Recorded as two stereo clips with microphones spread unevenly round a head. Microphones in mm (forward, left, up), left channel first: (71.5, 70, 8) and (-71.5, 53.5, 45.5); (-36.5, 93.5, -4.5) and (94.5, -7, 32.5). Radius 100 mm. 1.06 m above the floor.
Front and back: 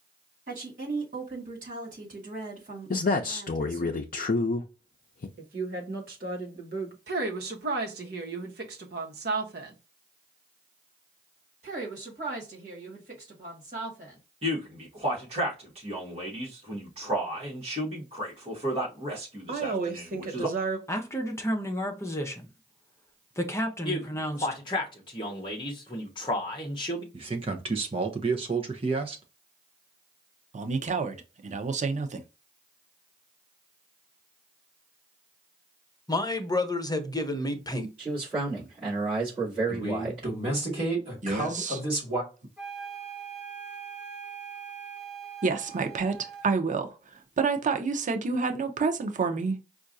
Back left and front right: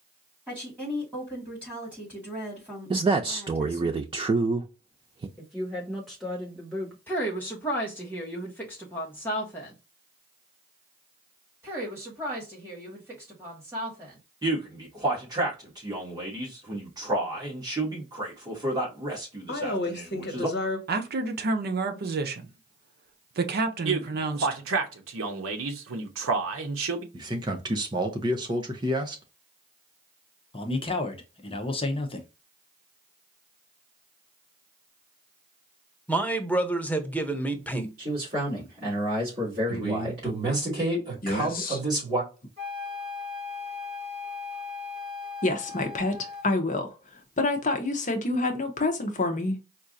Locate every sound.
0.5 s a woman speaking: 120° right, 1.8 m
2.9 s a man speaking: 30° left, 0.5 m
5.4 s a woman speaking: 130° right, 1.3 m
7.1 s a woman speaking: 140° right, 1.1 m
11.6 s a woman speaking: 120° right, 1.8 m
14.4 s a man speaking: 110° right, 1.6 m
19.5 s a woman speaking: 160° left, 1.3 m
20.9 s a man speaking: 45° right, 0.7 m
23.9 s a man speaking: 55° right, 0.9 m
27.1 s a man speaking: 110° right, 0.7 m
30.5 s a man speaking: 155° left, 0.7 m
36.1 s a man speaking: 65° left, 0.9 m
38.0 s a man speaking: 85° right, 2.5 m
39.7 s a man speaking: 110° right, 2 m
41.2 s a man speaking: 150° left, 1.0 m
42.6 s a flute: 85° right, 3 m
45.4 s a woman speaking: 150° left, 0.7 m